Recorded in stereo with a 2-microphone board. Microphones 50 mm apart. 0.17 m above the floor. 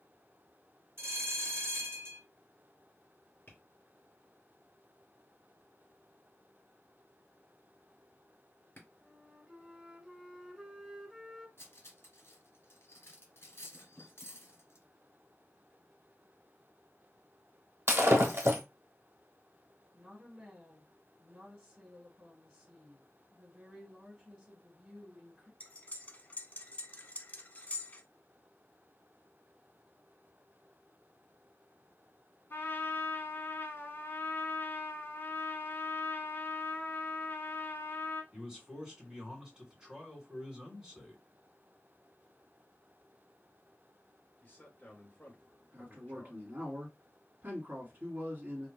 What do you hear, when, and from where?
1.0 s a bell: 50° right (ahead or behind), 1.8 m
3.5 s tapping: 45° left (ahead or behind), 2.5 m
9.0 s a flute: 15° right (ahead or behind), 0.7 m
11.6 s cutlery clinking: 55° left (ahead or behind), 1.2 m
17.9 s breaking glass: 50° right (ahead or behind), 1.2 m
19.9 s a woman speaking: 20° right (ahead or behind), 1.3 m
25.6 s cutlery clinking: 30° left (ahead or behind), 0.7 m
32.5 s a trumpet: 45° left (ahead or behind), 0.9 m
38.3 s a man speaking: 10° right (ahead or behind), 1.9 m
44.4 s a man speaking: 35° left (ahead or behind), 2 m
45.7 s a man speaking: 30° right (ahead or behind), 1.6 m